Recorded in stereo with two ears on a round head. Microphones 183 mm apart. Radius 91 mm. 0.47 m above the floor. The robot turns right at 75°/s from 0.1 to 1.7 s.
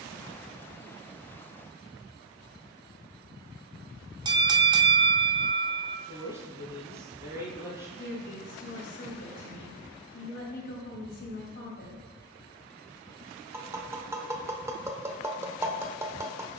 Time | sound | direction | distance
4.2 | a bell | 20° right (ahead or behind) | 0.5 m
6.1 | a woman speaking | 15° right (ahead or behind) | 3 m
8.0 | a woman speaking | 60° left (ahead or behind) | 3 m
13.5 | tapping | 15° right (ahead or behind) | 0.9 m